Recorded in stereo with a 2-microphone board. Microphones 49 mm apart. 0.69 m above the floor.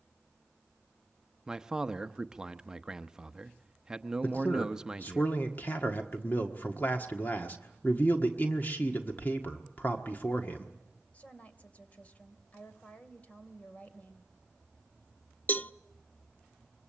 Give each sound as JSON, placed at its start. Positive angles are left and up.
{"t": 1.5, "sound": "a man speaking", "side_deg": -15, "distance_m": 0.8}
{"t": 4.2, "sound": "a man speaking", "side_deg": 40, "distance_m": 1.4}
{"t": 11.1, "sound": "a woman speaking", "side_deg": 30, "distance_m": 2.5}
{"t": 15.5, "sound": "a cowbell", "side_deg": 35, "distance_m": 0.5}